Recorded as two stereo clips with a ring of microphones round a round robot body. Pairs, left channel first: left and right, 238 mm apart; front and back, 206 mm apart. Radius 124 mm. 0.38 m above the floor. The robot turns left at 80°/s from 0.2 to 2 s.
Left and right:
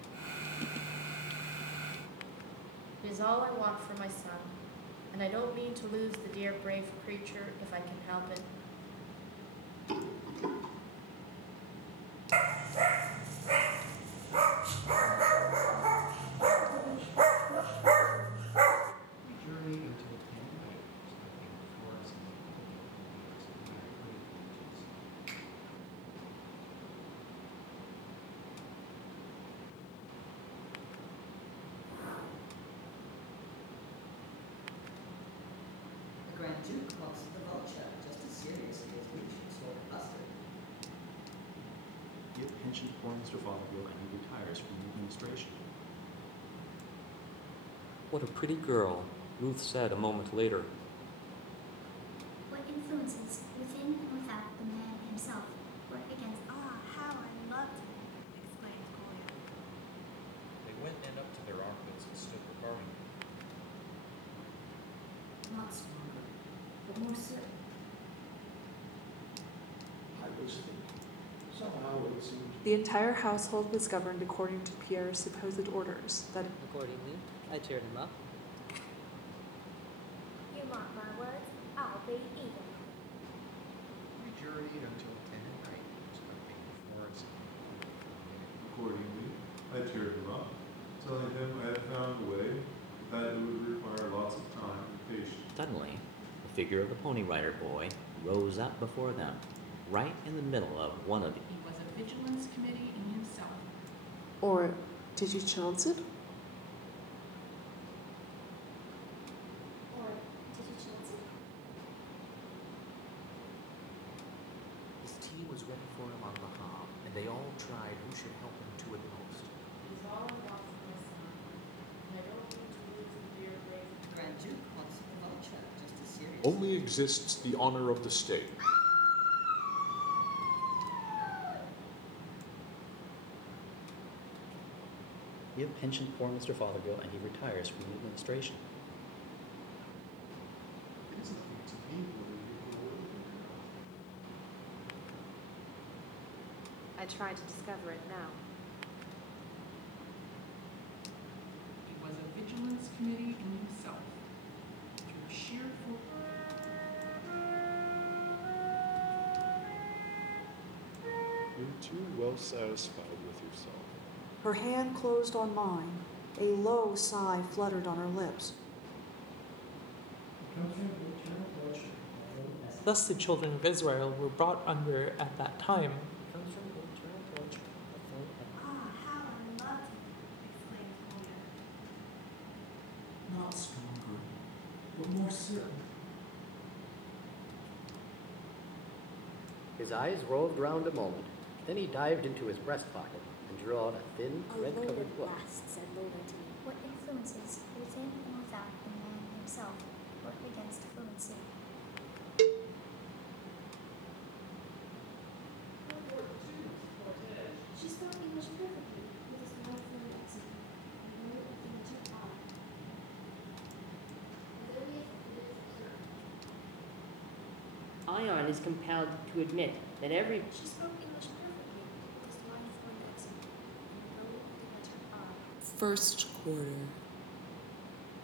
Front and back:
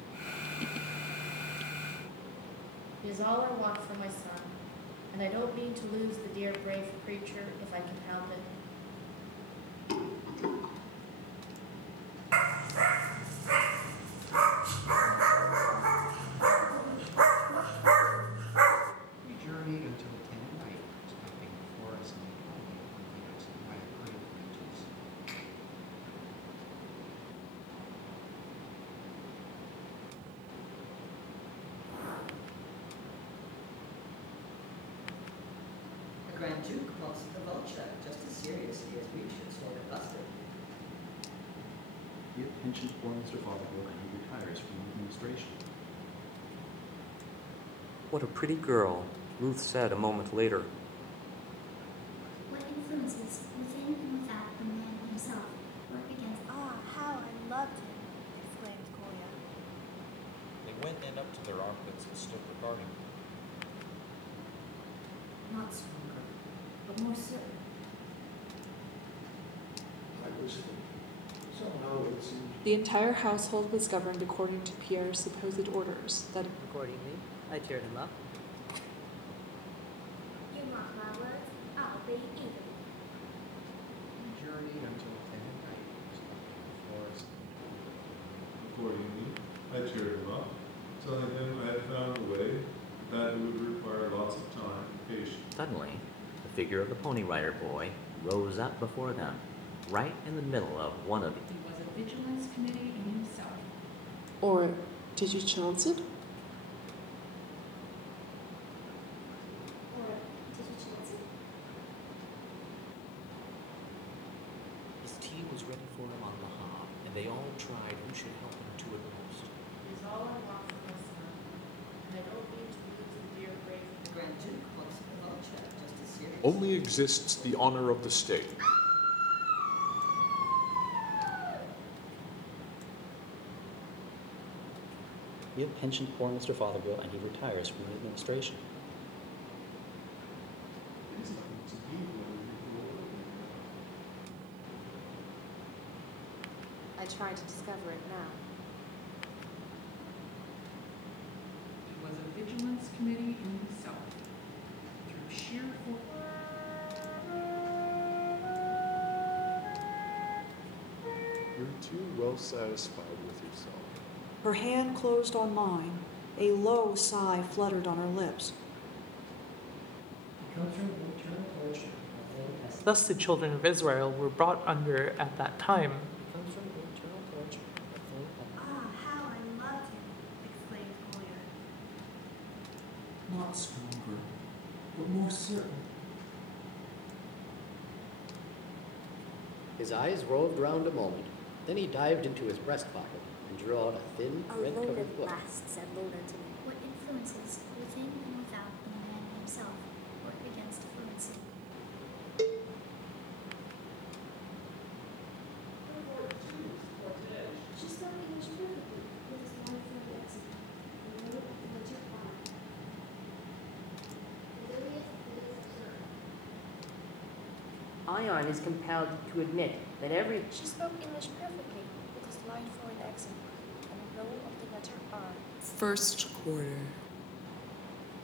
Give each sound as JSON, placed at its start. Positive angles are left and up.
{"t": 3.0, "sound": "a woman speaking", "azimuth_deg": -135, "distance_m": 1.6}
{"t": 9.9, "sound": "a rattle", "azimuth_deg": -40, "distance_m": 2.0}
{"t": 12.3, "sound": "a dog barking", "azimuth_deg": -155, "distance_m": 0.6}
{"t": 19.2, "sound": "a man speaking", "azimuth_deg": 105, "distance_m": 3.0}
{"t": 25.3, "sound": "a finger snap", "azimuth_deg": -95, "distance_m": 6.5}
{"t": 31.7, "sound": "a whoosh", "azimuth_deg": 125, "distance_m": 8.0}
{"t": 36.3, "sound": "a man speaking", "azimuth_deg": 165, "distance_m": 6.0}
{"t": 42.4, "sound": "a man speaking", "azimuth_deg": -95, "distance_m": 3.0}
{"t": 48.1, "sound": "a man speaking", "azimuth_deg": 120, "distance_m": 0.8}
{"t": 52.5, "sound": "a woman speaking", "azimuth_deg": -60, "distance_m": 5.0}
{"t": 56.5, "sound": "a woman speaking", "azimuth_deg": 115, "distance_m": 2.5}
{"t": 60.6, "sound": "a man speaking", "azimuth_deg": 45, "distance_m": 1.8}
{"t": 65.5, "sound": "a woman speaking", "azimuth_deg": -150, "distance_m": 5.0}
{"t": 70.1, "sound": "a man speaking", "azimuth_deg": -55, "distance_m": 7.5}
{"t": 72.7, "sound": "a woman speaking", "azimuth_deg": 155, "distance_m": 1.2}
{"t": 76.6, "sound": "a man speaking", "azimuth_deg": -115, "distance_m": 0.8}
{"t": 78.7, "sound": "writing", "azimuth_deg": 115, "distance_m": 1.9}
{"t": 80.5, "sound": "a woman speaking", "azimuth_deg": 170, "distance_m": 2.0}
{"t": 84.2, "sound": "a man speaking", "azimuth_deg": -120, "distance_m": 2.5}
{"t": 88.6, "sound": "a man speaking", "azimuth_deg": -165, "distance_m": 4.5}
{"t": 95.6, "sound": "a man speaking", "azimuth_deg": -70, "distance_m": 0.8}
{"t": 101.5, "sound": "a woman speaking", "azimuth_deg": -120, "distance_m": 3.0}
{"t": 104.4, "sound": "a woman speaking", "azimuth_deg": 150, "distance_m": 0.9}
{"t": 109.9, "sound": "a woman speaking", "azimuth_deg": -50, "distance_m": 8.0}
{"t": 115.0, "sound": "a man speaking", "azimuth_deg": 155, "distance_m": 1.5}
{"t": 119.8, "sound": "a woman speaking", "azimuth_deg": 155, "distance_m": 5.5}
{"t": 124.0, "sound": "a man speaking", "azimuth_deg": -140, "distance_m": 3.0}
{"t": 126.4, "sound": "a man speaking", "azimuth_deg": 45, "distance_m": 1.0}
{"t": 128.6, "sound": "a scream", "azimuth_deg": 140, "distance_m": 5.0}
{"t": 135.6, "sound": "a man speaking", "azimuth_deg": 135, "distance_m": 1.1}
{"t": 141.1, "sound": "a man speaking", "azimuth_deg": -110, "distance_m": 5.5}
{"t": 147.0, "sound": "a woman speaking", "azimuth_deg": -165, "distance_m": 1.3}
{"t": 151.9, "sound": "a woman speaking", "azimuth_deg": -90, "distance_m": 4.0}
{"t": 156.1, "sound": "a flute", "azimuth_deg": -70, "distance_m": 1.9}
{"t": 161.6, "sound": "a man speaking", "azimuth_deg": -60, "distance_m": 1.0}
{"t": 164.4, "sound": "a woman speaking", "azimuth_deg": 25, "distance_m": 1.1}
{"t": 170.4, "sound": "a man speaking", "azimuth_deg": 155, "distance_m": 6.5}
{"t": 172.9, "sound": "a woman speaking", "azimuth_deg": 105, "distance_m": 0.9}
{"t": 176.2, "sound": "a man speaking", "azimuth_deg": 140, "distance_m": 1.6}
{"t": 178.6, "sound": "a woman speaking", "azimuth_deg": 150, "distance_m": 4.0}
{"t": 183.3, "sound": "a woman speaking", "azimuth_deg": 120, "distance_m": 5.5}
{"t": 189.8, "sound": "a man speaking", "azimuth_deg": 10, "distance_m": 1.2}
{"t": 194.5, "sound": "a woman speaking", "azimuth_deg": 115, "distance_m": 1.2}
{"t": 196.7, "sound": "a woman speaking", "azimuth_deg": 165, "distance_m": 2.0}
{"t": 202.4, "sound": "a cowbell", "azimuth_deg": -105, "distance_m": 0.6}
{"t": 205.9, "sound": "a woman speaking", "azimuth_deg": -170, "distance_m": 6.5}
{"t": 207.7, "sound": "a woman speaking", "azimuth_deg": -85, "distance_m": 8.0}
{"t": 214.6, "sound": "a woman speaking", "azimuth_deg": 165, "distance_m": 7.5}
{"t": 218.1, "sound": "a man speaking", "azimuth_deg": -65, "distance_m": 1.2}
{"t": 220.5, "sound": "a woman speaking", "azimuth_deg": 95, "distance_m": 2.5}
{"t": 225.6, "sound": "a woman speaking", "azimuth_deg": -85, "distance_m": 0.8}